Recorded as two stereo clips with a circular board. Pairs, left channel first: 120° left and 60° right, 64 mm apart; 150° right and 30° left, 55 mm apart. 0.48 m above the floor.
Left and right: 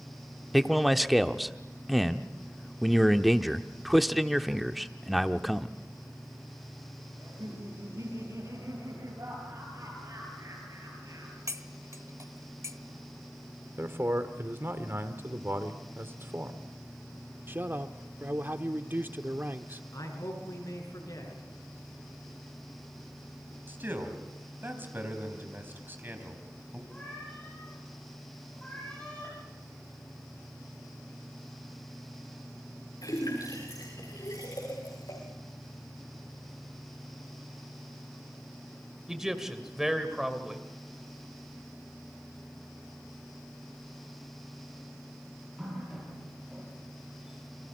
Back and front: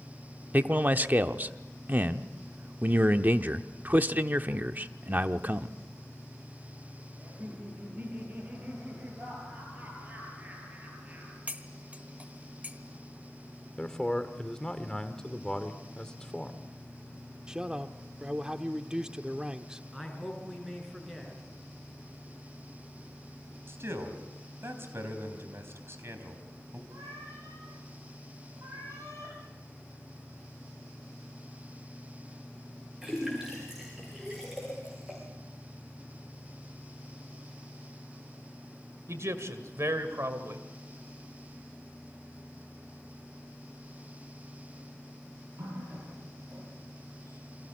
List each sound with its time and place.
0.5 s a man speaking: 25° left, 0.8 m
7.2 s laughter: 30° right, 9.5 m
11.5 s cutlery clinking: 30° right, 1.1 m
13.8 s a man speaking: 80° right, 1.7 m
17.5 s a man speaking: 40° right, 0.9 m
19.9 s a man speaking: 115° left, 5 m
23.7 s a man speaking: 5° right, 3.5 m
26.9 s a cat meowing: 45° left, 9.5 m
33.0 s a splash: 110° left, 7.5 m
39.1 s a man speaking: 20° left, 1.9 m
45.6 s a running tap: 20° left, 9 m